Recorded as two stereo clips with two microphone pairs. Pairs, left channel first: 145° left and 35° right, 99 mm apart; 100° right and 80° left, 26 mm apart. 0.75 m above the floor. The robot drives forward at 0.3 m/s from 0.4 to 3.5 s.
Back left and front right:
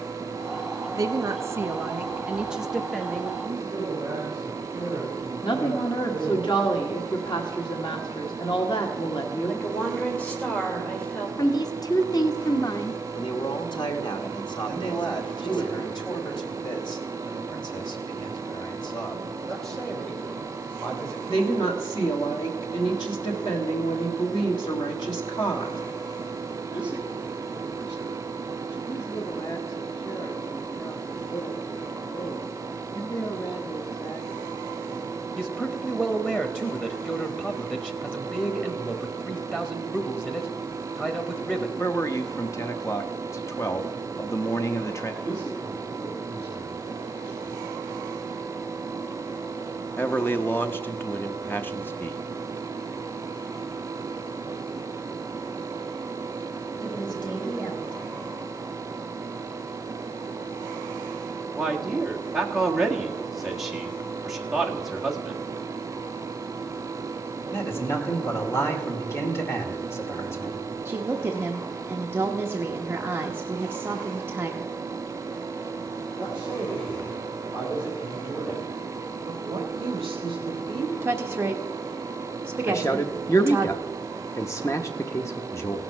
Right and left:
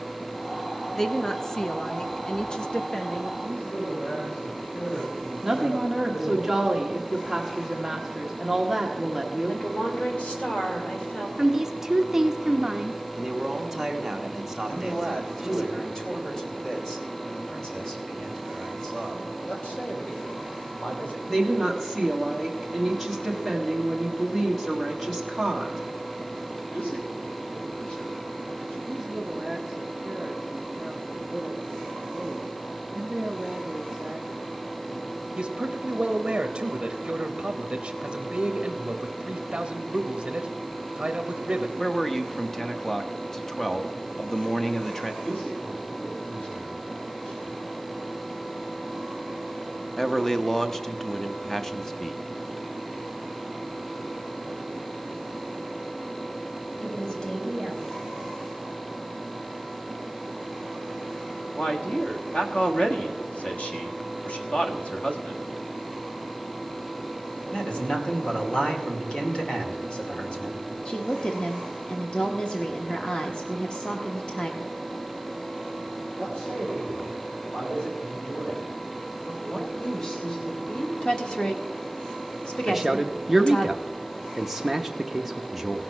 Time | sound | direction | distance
0.9 | a woman speaking | 45° right | 0.8 m
3.4 | a man speaking | 105° right | 3.5 m
5.4 | a woman speaking | 160° left | 1.2 m
9.5 | a woman speaking | 135° right | 2.5 m
11.4 | a woman speaking | 145° left | 0.8 m
13.1 | a man speaking | 155° left | 1.3 m
14.7 | a man speaking | 175° right | 2.5 m
19.5 | a man speaking | 130° right | 3 m
21.3 | a woman speaking | straight behind | 1.8 m
26.7 | a man speaking | 110° right | 5 m
28.9 | a man speaking | 170° left | 0.8 m
35.4 | a man speaking | 90° left | 0.8 m
41.8 | a man speaking | 170° right | 0.8 m
45.2 | a man speaking | 90° right | 3 m
50.0 | a man speaking | 160° right | 0.6 m
56.8 | a woman speaking | 170° right | 4 m
61.5 | a man speaking | 120° right | 1.5 m
67.5 | a man speaking | 150° right | 2 m
70.8 | a woman speaking | 90° right | 0.9 m
76.2 | a man speaking | 110° right | 2.5 m
79.3 | a woman speaking | 70° right | 2.5 m
81.0 | a woman speaking | 90° right | 1.3 m
82.7 | a man speaking | 165° left | 0.5 m